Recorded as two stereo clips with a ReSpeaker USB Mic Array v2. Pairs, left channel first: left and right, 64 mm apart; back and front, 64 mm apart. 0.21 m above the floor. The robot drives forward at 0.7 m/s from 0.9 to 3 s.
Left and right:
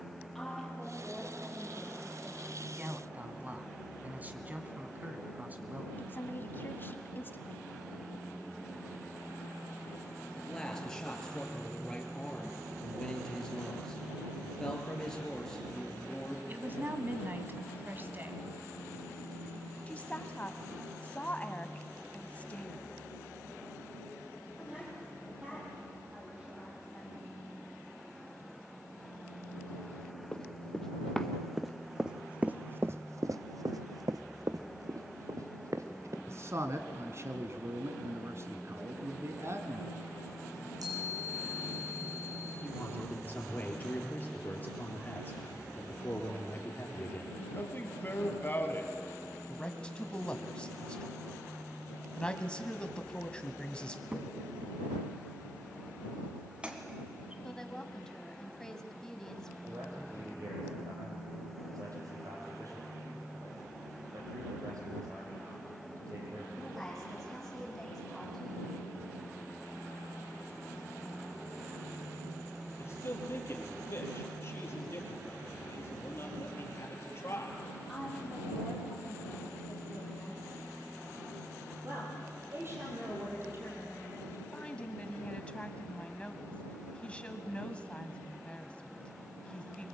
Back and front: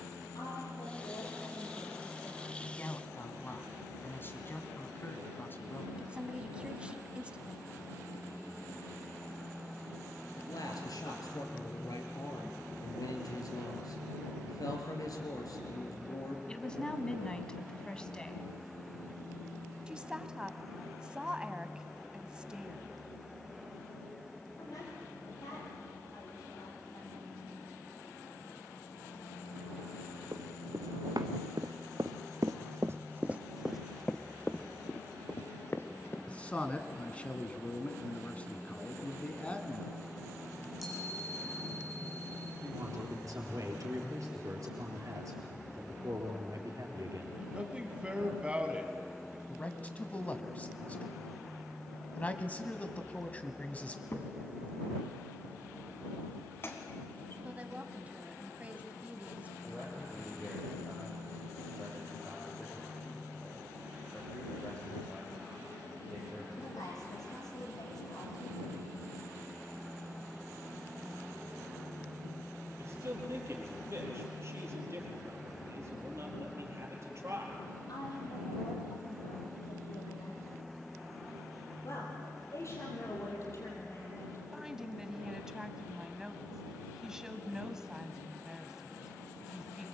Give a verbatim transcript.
He galloped down the line, and as she jumped from a curve across a road, somebody had cured sheep instantly. At last a shot struck him in the right arm and went into his lungs. He fell from his horse and he roared. It was now midnight of the first day. She sat up, saw Eric, and stared. Sonnet by Shelley's room at University College would be admirable. He wanted in some way to replace the birds upon the nest, that the poor woman might be happy again. Nothing fair about it. Correct to the letter, said Mister Brown. And I consider that the poetry brings us. So they welcomed her and praised the beauty and strength. The weapon may be very kind, but it is not sufficient. But through the blessing of our God, they were to the eyes that possibly say to all people. I still think it's a fish. She's indifferent about babies and will not let me have it to try. I am the Lord Heaven will that deliver them. Well, they shall know where to turn their attention. Finding that he had attracted my notice, he showed no signs of embarrassment. He seemed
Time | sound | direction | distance
0.3 | a woman speaking | straight behind | 6 m
2.6 | a man speaking | 130° right | 1.5 m
6.0 | a woman speaking | 60° left | 1.2 m
10.4 | a man speaking | 170° left | 3.5 m
16.5 | a woman speaking | 110° right | 1.3 m
19.9 | a woman speaking | 55° left | 1.0 m
24.6 | a woman speaking | 160° right | 7.5 m
30.3 | running footsteps | 10° left | 1.5 m
36.3 | a man speaking | 115° right | 1.5 m
40.6 | a chime | 90° right | 5.5 m
42.6 | a man speaking | 30° left | 4 m
47.4 | a man speaking | 60° left | 2.0 m
49.5 | a man speaking | 145° left | 1.4 m
54.1 | a crack | 155° right | 1.8 m
57.4 | a woman speaking | 20° left | 1.1 m
59.6 | a man speaking | 110° right | 6.5 m
66.6 | a woman speaking | straight behind | 9.5 m
72.8 | a man speaking | 45° left | 4 m
77.9 | a woman speaking | 175° right | 5.5 m
81.8 | a woman speaking | 140° right | 5.5 m
84.5 | a woman speaking | 65° left | 1.2 m